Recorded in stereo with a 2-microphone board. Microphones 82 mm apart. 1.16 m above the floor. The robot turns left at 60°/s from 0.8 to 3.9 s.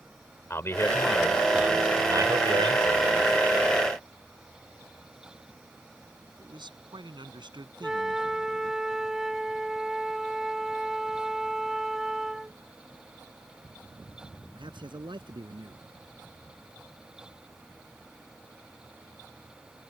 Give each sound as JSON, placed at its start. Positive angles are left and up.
{"t": 0.5, "sound": "a man speaking", "azimuth_deg": 30}
{"t": 6.4, "sound": "a man speaking", "side_deg": -70}
{"t": 7.8, "sound": "a flute", "side_deg": -5}
{"t": 14.6, "sound": "a man speaking", "side_deg": -80}